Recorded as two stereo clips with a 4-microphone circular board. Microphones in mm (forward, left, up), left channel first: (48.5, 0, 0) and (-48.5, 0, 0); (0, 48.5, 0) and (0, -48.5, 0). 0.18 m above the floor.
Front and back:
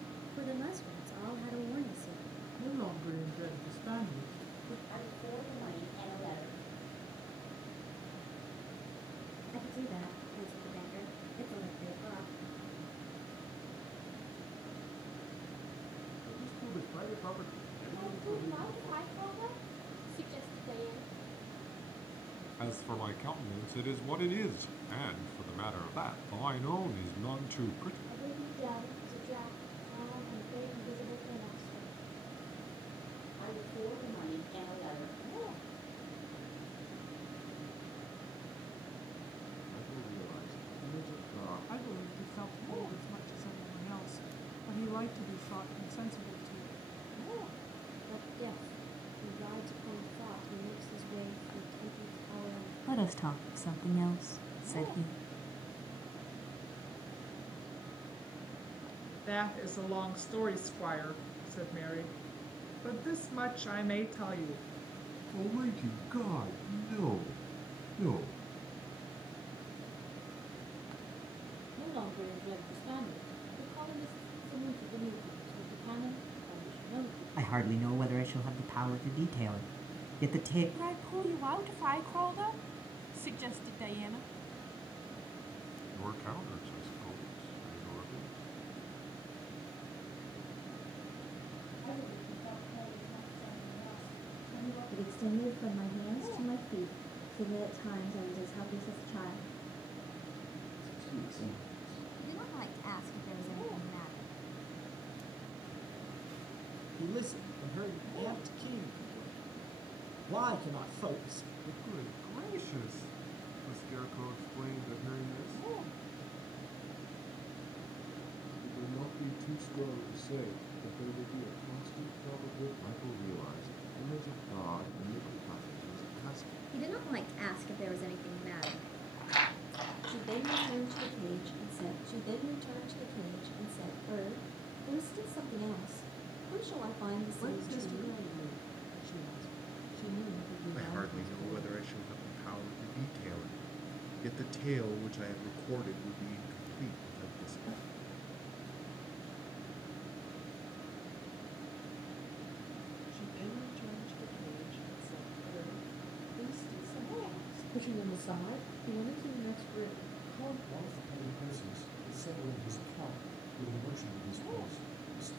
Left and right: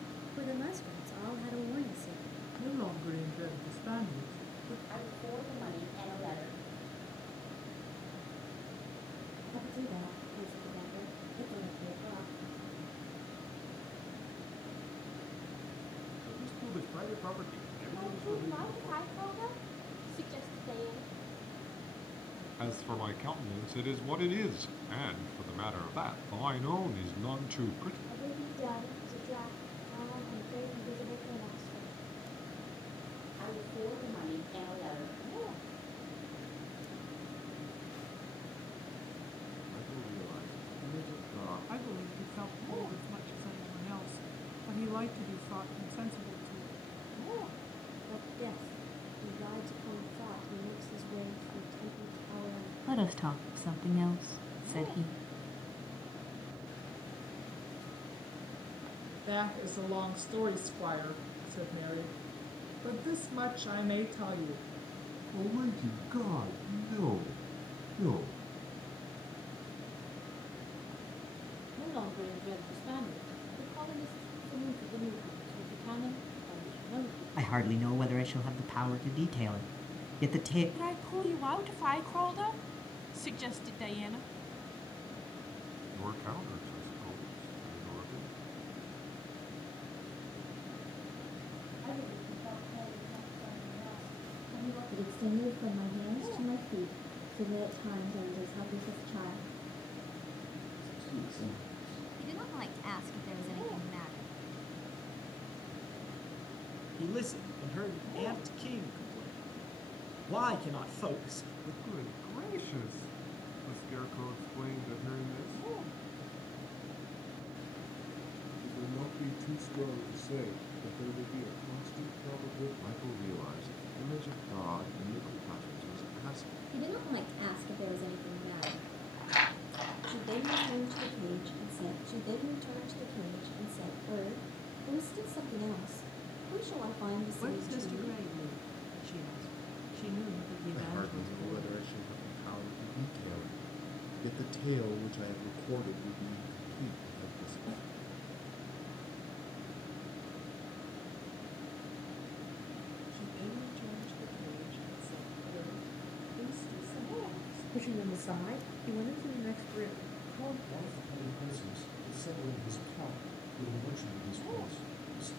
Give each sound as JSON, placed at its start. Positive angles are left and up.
{"t": 0.4, "sound": "a woman speaking", "azimuth_deg": -140, "distance_m": 2.5}
{"t": 2.6, "sound": "a woman speaking", "azimuth_deg": -145, "distance_m": 1.8}
{"t": 4.9, "sound": "a woman speaking", "azimuth_deg": 0, "distance_m": 9.0}
{"t": 9.5, "sound": "a woman speaking", "azimuth_deg": -90, "distance_m": 2.5}
{"t": 16.3, "sound": "a man speaking", "azimuth_deg": 0, "distance_m": 1.6}
{"t": 17.9, "sound": "a woman speaking", "azimuth_deg": 170, "distance_m": 6.5}
{"t": 22.6, "sound": "a man speaking", "azimuth_deg": -30, "distance_m": 1.2}
{"t": 28.1, "sound": "a woman speaking", "azimuth_deg": 160, "distance_m": 5.0}
{"t": 33.4, "sound": "a woman speaking", "azimuth_deg": 5, "distance_m": 8.0}
{"t": 39.7, "sound": "a man speaking", "azimuth_deg": 25, "distance_m": 2.0}
{"t": 41.7, "sound": "a woman speaking", "azimuth_deg": -30, "distance_m": 1.3}
{"t": 48.1, "sound": "a woman speaking", "azimuth_deg": -140, "distance_m": 3.5}
{"t": 52.9, "sound": "a woman speaking", "azimuth_deg": -30, "distance_m": 1.1}
{"t": 59.3, "sound": "a woman speaking", "azimuth_deg": -75, "distance_m": 3.0}
{"t": 65.3, "sound": "a man speaking", "azimuth_deg": -100, "distance_m": 1.8}
{"t": 71.8, "sound": "a woman speaking", "azimuth_deg": -175, "distance_m": 6.0}
{"t": 77.4, "sound": "a man speaking", "azimuth_deg": -170, "distance_m": 1.1}
{"t": 80.8, "sound": "a woman speaking", "azimuth_deg": 175, "distance_m": 1.1}
{"t": 85.9, "sound": "a man speaking", "azimuth_deg": -90, "distance_m": 1.1}
{"t": 91.8, "sound": "a woman speaking", "azimuth_deg": 0, "distance_m": 7.0}
{"t": 94.9, "sound": "a woman speaking", "azimuth_deg": -60, "distance_m": 2.0}
{"t": 100.8, "sound": "a man speaking", "azimuth_deg": 55, "distance_m": 5.0}
{"t": 102.2, "sound": "a woman speaking", "azimuth_deg": 5, "distance_m": 1.7}
{"t": 107.0, "sound": "a man speaking", "azimuth_deg": 175, "distance_m": 2.5}
{"t": 111.8, "sound": "a man speaking", "azimuth_deg": 140, "distance_m": 1.3}
{"t": 118.6, "sound": "a man speaking", "azimuth_deg": 35, "distance_m": 2.5}
{"t": 122.8, "sound": "a man speaking", "azimuth_deg": 0, "distance_m": 1.5}
{"t": 126.7, "sound": "a woman speaking", "azimuth_deg": -85, "distance_m": 3.0}
{"t": 128.6, "sound": "chewing", "azimuth_deg": 45, "distance_m": 9.0}
{"t": 130.1, "sound": "a woman speaking", "azimuth_deg": -100, "distance_m": 4.0}
{"t": 132.1, "sound": "a woman speaking", "azimuth_deg": -140, "distance_m": 5.0}
{"t": 137.4, "sound": "a woman speaking", "azimuth_deg": -10, "distance_m": 1.9}
{"t": 140.8, "sound": "a man speaking", "azimuth_deg": 85, "distance_m": 2.0}
{"t": 147.7, "sound": "a snare drum", "azimuth_deg": 55, "distance_m": 6.5}
{"t": 153.1, "sound": "a woman speaking", "azimuth_deg": -105, "distance_m": 4.5}
{"t": 157.7, "sound": "a woman speaking", "azimuth_deg": 30, "distance_m": 3.5}
{"t": 160.7, "sound": "a man speaking", "azimuth_deg": 130, "distance_m": 5.5}